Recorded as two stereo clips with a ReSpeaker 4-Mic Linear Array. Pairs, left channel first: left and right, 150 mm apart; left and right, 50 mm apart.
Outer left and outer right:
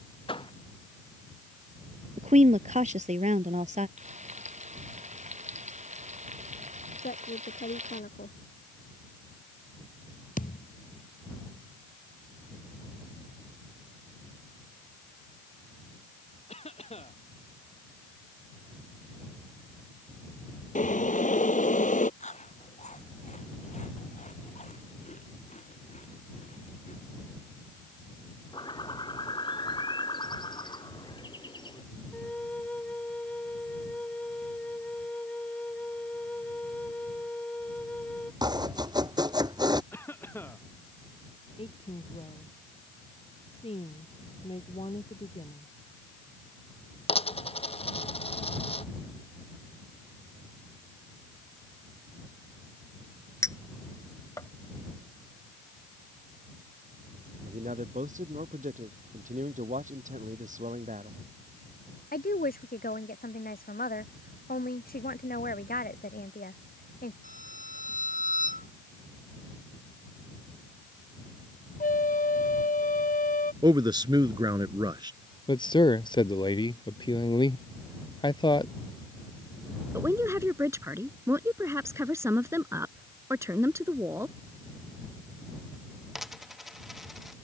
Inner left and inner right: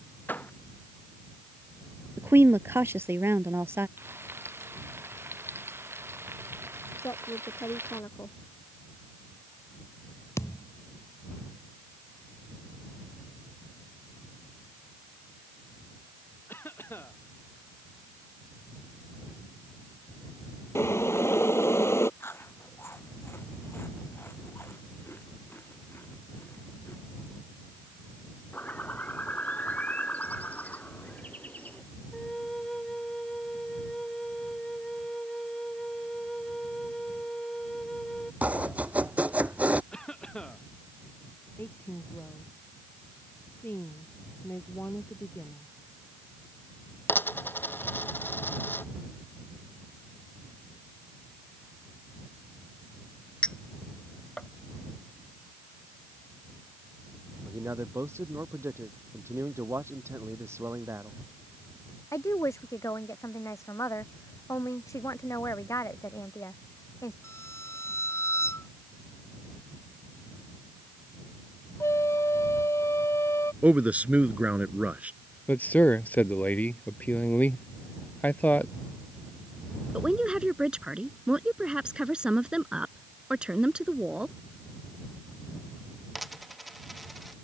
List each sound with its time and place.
0.3 s a door slam: 35° left (ahead or behind)
2.2 s a woman speaking: 50° right (ahead or behind)
4.0 s frying: 50° right (ahead or behind)
7.0 s a woman speaking: 75° left (ahead or behind)
10.4 s a thud: 60° left (ahead or behind)
16.5 s a cough: 45° left (ahead or behind)
20.8 s boiling: 60° left (ahead or behind)
22.2 s chewing: 50° left (ahead or behind)
28.5 s a bird: 30° left (ahead or behind)
32.1 s a flute: 10° left (ahead or behind)
38.4 s chopping: 25° right (ahead or behind)
39.9 s a cough: 15° left (ahead or behind)
41.6 s a woman speaking: 40° left (ahead or behind)
47.1 s a dropped coin: 40° left (ahead or behind)
53.4 s a clink: 20° left (ahead or behind)
57.4 s a man speaking: 55° right (ahead or behind)
62.1 s a woman speaking: 80° left
67.2 s a violin: 60° left (ahead or behind)
71.8 s a flute: 65° left (ahead or behind)
73.6 s a man speaking: 30° right (ahead or behind)
75.5 s a man speaking: 30° left (ahead or behind)
79.9 s a woman speaking: 20° right (ahead or behind)
86.2 s a dropped coin: centre (ahead or behind)